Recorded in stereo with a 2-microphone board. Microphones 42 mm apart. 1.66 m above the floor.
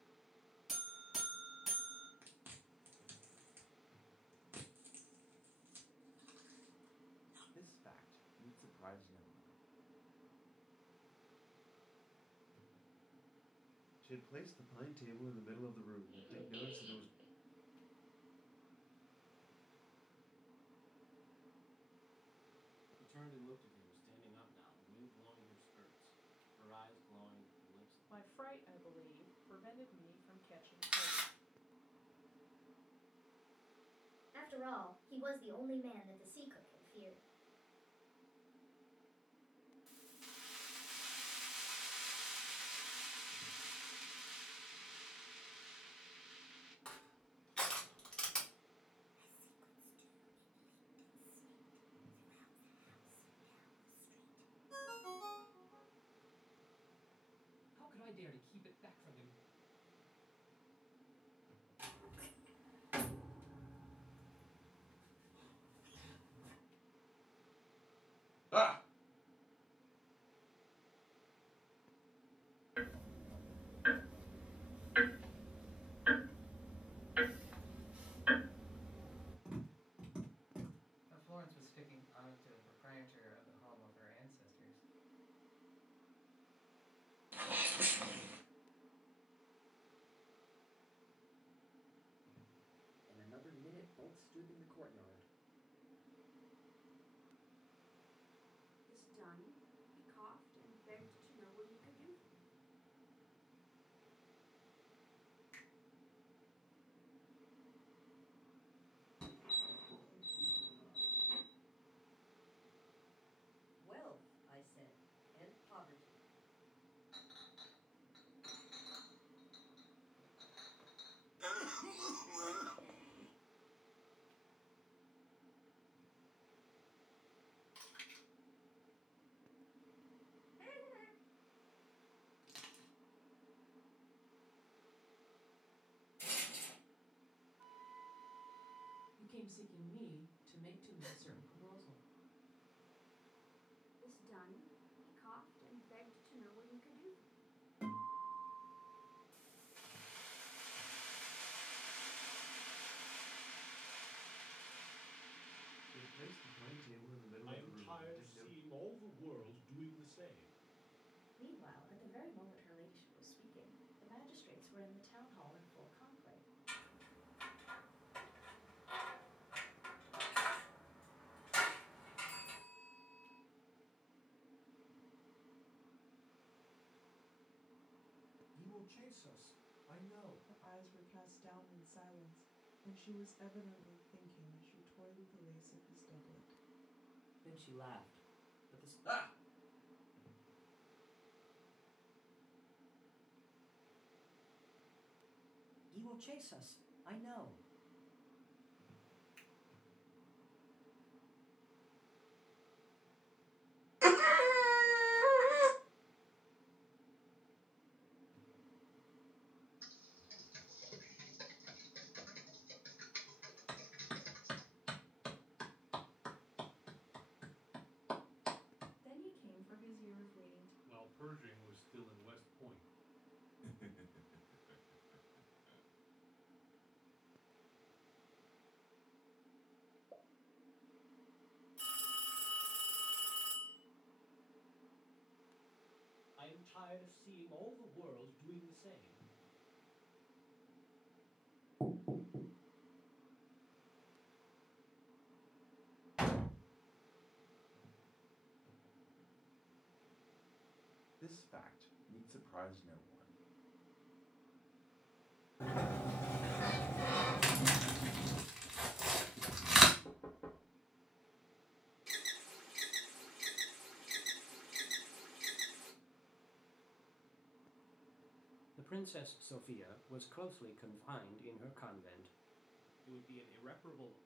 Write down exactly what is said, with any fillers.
This fact would surprise no one. She had placed the pine table in the middle of the room, and Dick noticed that it was... He turned and looked at her, standing up now, the wind blowing her skirts, her eyes glowing, her lips... My fright, I believe, prevented me from catching cold. After all, he was the only man that the sea cook had feared. I dare to keep it back from him. Ah! Florence was speaking on to the proprietor of the home of her ancestors. In another minute, both stood in the courtyard. This done, he coughed and begged to know what he could do for him. Wealth, I said, and poverty. You came seeking me to make to me a certain proposal. This done, he coughed and begged to know what he could do. They placed the pine table in the middle of the room. I am tired of seeing all the world doing the same. Meanwhile, at the very moment her ladyship was speaking, the magistrates were in the town hall in full conclave. He will chase us, I know. Her eyes were cast down in silence, and she was evidently thinking as she toyed with the lace of his doublet. Then she laughed, but the... Ah! He will chase us, I know. Pershing was still in West Point. I am tired of seeing all the world doing the same. This fact need surprise no one. The Princess Sophia was closely confined in her convent. It would be an irreparable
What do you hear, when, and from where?
0.7 s a buzzer: centre (ahead or behind), 1.7 m
2.2 s chewing: 60° right (ahead or behind), 0.7 m
7.5 s a man speaking: 45° left (ahead or behind), 0.5 m
14.0 s a man speaking: 35° left (ahead or behind), 0.5 m
16.1 s a squeak: 25° right (ahead or behind), 0.8 m
23.0 s a man speaking: 30° left (ahead or behind), 1.5 m
28.1 s a woman speaking: 60° left (ahead or behind), 0.5 m
30.8 s a camera shutter: 20° right (ahead or behind), 0.6 m
34.3 s a woman speaking: 55° right (ahead or behind), 0.9 m
39.9 s keys jangling: centre (ahead or behind), 0.6 m
46.9 s crushing: 25° left (ahead or behind), 0.9 m
49.2 s whispering: 45° right (ahead or behind), 0.5 m
54.7 s a ringtone: 10° right (ahead or behind), 0.9 m
57.8 s a man speaking: 25° left (ahead or behind), 1.5 m
61.8 s a door slam: 55° right (ahead or behind), 0.9 m
68.5 s a shout: 35° left (ahead or behind), 0.6 m
72.8 s ticking: 30° right (ahead or behind), 0.6 m
79.5 s tapping: 20° right (ahead or behind), 1.1 m
81.1 s a man speaking: 80° left, 1.3 m
87.3 s a sneeze: 50° right (ahead or behind), 0.5 m
93.1 s a man speaking: 15° right (ahead or behind), 0.7 m
98.9 s a woman speaking: 10° right (ahead or behind), 1.0 m
105.5 s a finger snap: 70° left (ahead or behind), 1.0 m
109.2 s a fire alarm: 20° left (ahead or behind), 1.4 m
113.8 s a woman speaking: 80° left, 1.2 m
117.1 s a clink: 5° left (ahead or behind), 0.6 m
121.4 s a cough: 20° right (ahead or behind), 0.5 m
127.8 s chewing: 35° left (ahead or behind), 1.8 m
130.6 s laughter: 40° left (ahead or behind), 1.1 m
132.4 s crushing: 5° right (ahead or behind), 0.7 m
136.2 s a rattle: 85° left, 1.3 m
137.6 s a flute: 55° right (ahead or behind), 0.7 m
139.2 s a woman speaking: 40° left (ahead or behind), 1.1 m
141.0 s a gasp: 25° left (ahead or behind), 1.4 m
144.0 s a woman speaking: 25° left (ahead or behind), 0.6 m
147.8 s a guitar: 30° right (ahead or behind), 1.2 m
149.3 s keys jangling: 30° left (ahead or behind), 1.2 m
155.9 s a man speaking: 25° left (ahead or behind), 0.8 m
157.5 s a man speaking: 10° right (ahead or behind), 0.8 m
161.4 s a woman speaking: 25° left (ahead or behind), 1.1 m
166.7 s scissors: 20° left (ahead or behind), 1.2 m
172.3 s a bell: 25° left (ahead or behind), 0.6 m
178.6 s a man speaking: 80° left, 1.4 m
180.5 s a woman speaking: 30° left (ahead or behind), 0.8 m
187.4 s a man speaking: centre (ahead or behind), 0.6 m
189.1 s a shout: 75° left (ahead or behind), 1.1 m
195.9 s a man speaking: 20° right (ahead or behind), 0.6 m
199.4 s a finger snap: 15° left (ahead or behind), 0.7 m
204.0 s a scream: 80° right, 0.5 m
209.8 s typing on a keyboard: 50° right (ahead or behind), 1.0 m
213.7 s a clap: 15° left (ahead or behind), 0.9 m
219.0 s a woman speaking: 70° left (ahead or behind), 1.4 m
220.9 s a man speaking: 30° right (ahead or behind), 0.9 m
223.6 s laughter: 75° left (ahead or behind), 1.1 m
230.1 s a pop: 10° right (ahead or behind), 0.6 m
231.8 s a phone ringing: 35° left (ahead or behind), 1.6 m
236.4 s a man speaking: 30° left (ahead or behind), 1.4 m
241.8 s knocking: 15° right (ahead or behind), 0.5 m
246.2 s a door slam: 15° right (ahead or behind), 1.1 m
251.2 s a man speaking: 25° left (ahead or behind), 0.6 m
255.6 s a sliding door: 85° left, 0.6 m
257.4 s tearing paper: 5° right (ahead or behind), 1.0 m
260.1 s knocking: 65° left (ahead or behind), 0.8 m
262.1 s an alarm: 5° right (ahead or behind), 0.6 m
268.8 s a man speaking: 45° left (ahead or behind), 0.5 m
273.1 s a man speaking: 45° left (ahead or behind), 0.6 m